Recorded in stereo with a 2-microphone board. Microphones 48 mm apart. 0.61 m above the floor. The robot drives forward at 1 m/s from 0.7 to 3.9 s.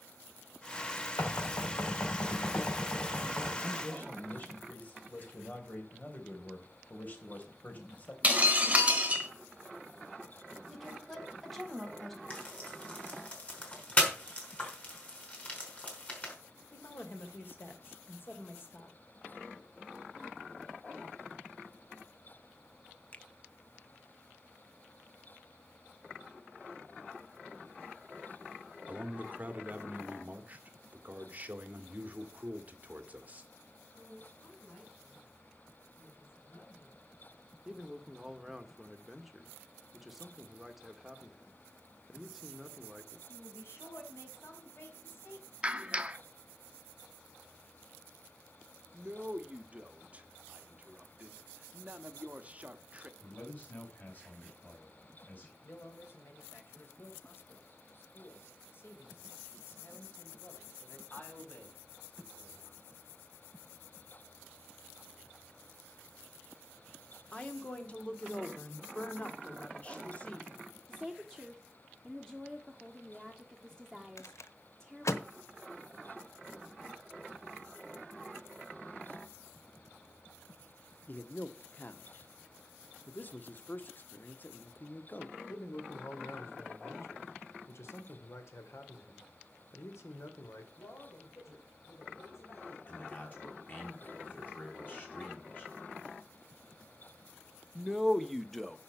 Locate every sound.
1.2 s knocking: 80° left, 2 m; by 3.5 s 40° left (ahead or behind), 3.5 m
3.6 s a man speaking: 35° left (ahead or behind), 3 m
8.2 s breaking glass: 25° right (ahead or behind), 3 m
10.7 s a woman speaking: 5° left (ahead or behind), 3.5 m
12.3 s frying: 30° left (ahead or behind), 5 m
16.7 s a woman speaking: 50° left (ahead or behind), 2.5 m
23.1 s a finger snap: 30° left (ahead or behind), 0.7 m
28.9 s a man speaking: 30° right (ahead or behind), 1.5 m
33.9 s a woman speaking: 55° left (ahead or behind), 6.5 m
37.6 s a man speaking: 5° right (ahead or behind), 1.4 m
43.3 s a woman speaking: 60° left (ahead or behind), 4.5 m
45.6 s a clap: 20° right (ahead or behind), 0.8 m
48.9 s a man speaking: 25° right (ahead or behind), 1.0 m
53.2 s a man speaking: 40° left (ahead or behind), 4.5 m
55.6 s a man speaking: 55° left (ahead or behind), 3 m
61.1 s a man speaking: 35° left (ahead or behind), 4.5 m
67.3 s a woman speaking: 25° left (ahead or behind), 1.8 m
70.9 s a woman speaking: 10° left (ahead or behind), 1.6 m
74.2 s a rattle: 75° left (ahead or behind), 0.9 m
81.1 s a man speaking: 40° left (ahead or behind), 0.9 m
85.5 s a man speaking: 65° left (ahead or behind), 2 m
90.8 s a man speaking: 75° left (ahead or behind), 4 m
92.9 s a man speaking: 35° left (ahead or behind), 4.5 m
97.8 s a man speaking: 5° left (ahead or behind), 0.6 m